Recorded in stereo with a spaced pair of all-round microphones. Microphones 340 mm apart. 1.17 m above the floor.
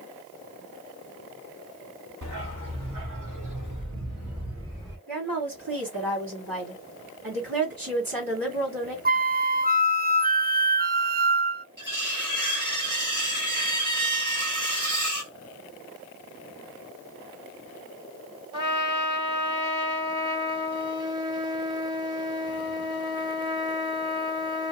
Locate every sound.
2.2 s a dog barking: 65° right (ahead or behind), 1.8 m; by 5.0 s 30° right (ahead or behind), 1.6 m
5.1 s a woman speaking: 90° right, 2 m
9.1 s a flute: 25° right (ahead or behind), 0.5 m
11.8 s cutlery clinking: 60° right (ahead or behind), 1.2 m
18.5 s a trumpet: 10° right (ahead or behind), 1.4 m